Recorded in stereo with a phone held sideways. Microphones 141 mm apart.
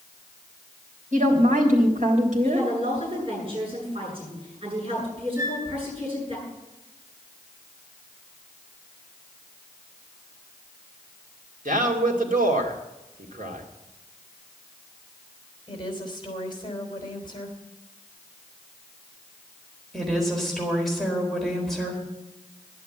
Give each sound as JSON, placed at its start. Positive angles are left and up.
{"t": 1.1, "sound": "a woman speaking", "side_deg": -60, "distance_m": 3.5}
{"t": 2.4, "sound": "a woman speaking", "side_deg": -40, "distance_m": 9.5}
{"t": 5.4, "sound": "a flute", "side_deg": -25, "distance_m": 7.0}
{"t": 11.7, "sound": "a man speaking", "side_deg": -75, "distance_m": 2.5}
{"t": 15.7, "sound": "a woman speaking", "side_deg": 35, "distance_m": 3.5}
{"t": 19.9, "sound": "a woman speaking", "side_deg": 0, "distance_m": 4.0}